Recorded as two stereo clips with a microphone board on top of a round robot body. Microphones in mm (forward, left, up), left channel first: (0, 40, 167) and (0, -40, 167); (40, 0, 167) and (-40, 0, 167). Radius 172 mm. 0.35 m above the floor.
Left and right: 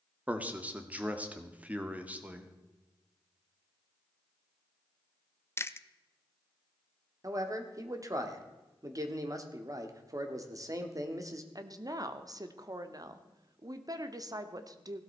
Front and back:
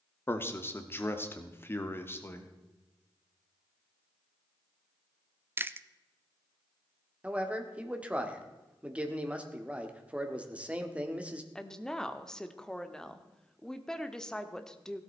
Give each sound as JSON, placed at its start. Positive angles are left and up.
{"t": 0.3, "sound": "a man speaking", "azimuth_deg": -35, "distance_m": 1.5}
{"t": 5.6, "sound": "chewing", "azimuth_deg": 130, "distance_m": 0.7}
{"t": 7.2, "sound": "a man speaking", "azimuth_deg": -110, "distance_m": 1.7}
{"t": 11.6, "sound": "a woman speaking", "azimuth_deg": -80, "distance_m": 1.2}